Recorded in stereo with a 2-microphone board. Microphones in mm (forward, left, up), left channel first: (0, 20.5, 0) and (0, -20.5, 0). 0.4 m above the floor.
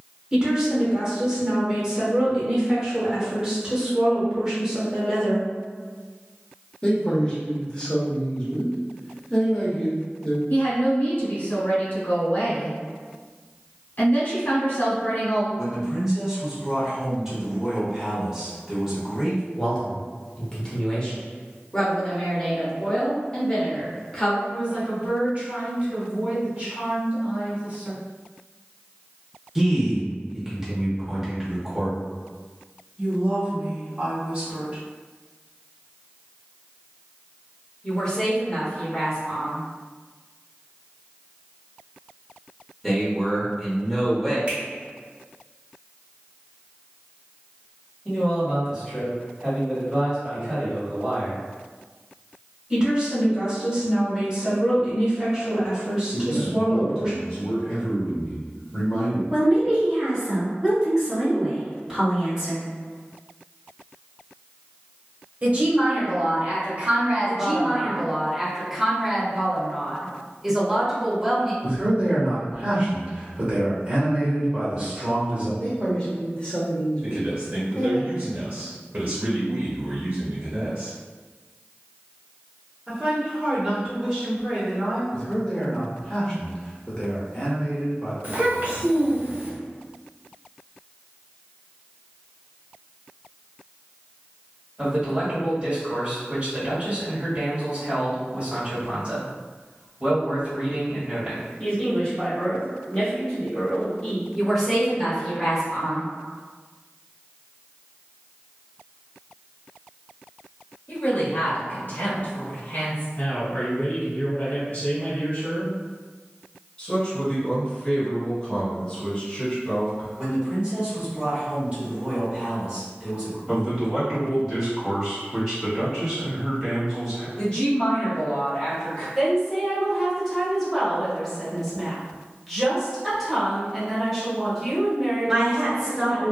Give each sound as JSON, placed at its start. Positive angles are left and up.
{"t": 0.3, "sound": "a woman speaking", "side_deg": -15, "distance_m": 0.8}
{"t": 6.8, "sound": "a man speaking", "side_deg": 20, "distance_m": 0.8}
{"t": 10.5, "sound": "a woman speaking", "side_deg": 50, "distance_m": 1.2}
{"t": 15.6, "sound": "a man speaking", "side_deg": -15, "distance_m": 0.9}
{"t": 19.6, "sound": "a man speaking", "side_deg": 20, "distance_m": 0.8}
{"t": 21.7, "sound": "a woman speaking", "side_deg": 20, "distance_m": 0.9}
{"t": 24.5, "sound": "a woman speaking", "side_deg": -40, "distance_m": 1.8}
{"t": 29.6, "sound": "a man speaking", "side_deg": -10, "distance_m": 1.0}
{"t": 33.0, "sound": "a woman speaking", "side_deg": -30, "distance_m": 1.4}
{"t": 37.8, "sound": "a woman speaking", "side_deg": 20, "distance_m": 0.9}
{"t": 42.8, "sound": "a man speaking", "side_deg": 0, "distance_m": 0.9}
{"t": 44.5, "sound": "a finger snap", "side_deg": -30, "distance_m": 1.6}
{"t": 48.0, "sound": "a man speaking", "side_deg": -15, "distance_m": 1.8}
{"t": 52.7, "sound": "a woman speaking", "side_deg": -20, "distance_m": 1.2}
{"t": 56.1, "sound": "a man speaking", "side_deg": 20, "distance_m": 0.9}
{"t": 59.3, "sound": "a woman speaking", "side_deg": -10, "distance_m": 1.8}
{"t": 65.4, "sound": "a woman speaking", "side_deg": -35, "distance_m": 1.2}
{"t": 67.3, "sound": "a woman speaking", "side_deg": -10, "distance_m": 1.0}
{"t": 71.6, "sound": "a man speaking", "side_deg": -30, "distance_m": 1.1}
{"t": 75.6, "sound": "a man speaking", "side_deg": 25, "distance_m": 0.9}
{"t": 77.0, "sound": "a man speaking", "side_deg": -45, "distance_m": 1.2}
{"t": 82.9, "sound": "a woman speaking", "side_deg": -25, "distance_m": 1.4}
{"t": 85.1, "sound": "a man speaking", "side_deg": 20, "distance_m": 0.8}
{"t": 88.2, "sound": "a child speaking", "side_deg": -45, "distance_m": 1.1}
{"t": 94.8, "sound": "a man speaking", "side_deg": -30, "distance_m": 1.8}
{"t": 101.6, "sound": "a man speaking", "side_deg": 25, "distance_m": 1.4}
{"t": 104.4, "sound": "a woman speaking", "side_deg": 0, "distance_m": 0.9}
{"t": 110.9, "sound": "a woman speaking", "side_deg": 40, "distance_m": 1.1}
{"t": 113.2, "sound": "a man speaking", "side_deg": 35, "distance_m": 1.5}
{"t": 116.8, "sound": "a man speaking", "side_deg": 25, "distance_m": 1.9}
{"t": 120.2, "sound": "a man speaking", "side_deg": -30, "distance_m": 1.6}
{"t": 123.5, "sound": "a man speaking", "side_deg": -10, "distance_m": 1.6}
{"t": 127.4, "sound": "a woman speaking", "side_deg": 25, "distance_m": 1.0}
{"t": 129.2, "sound": "a woman speaking", "side_deg": 5, "distance_m": 1.0}
{"t": 135.3, "sound": "a woman speaking", "side_deg": -5, "distance_m": 1.1}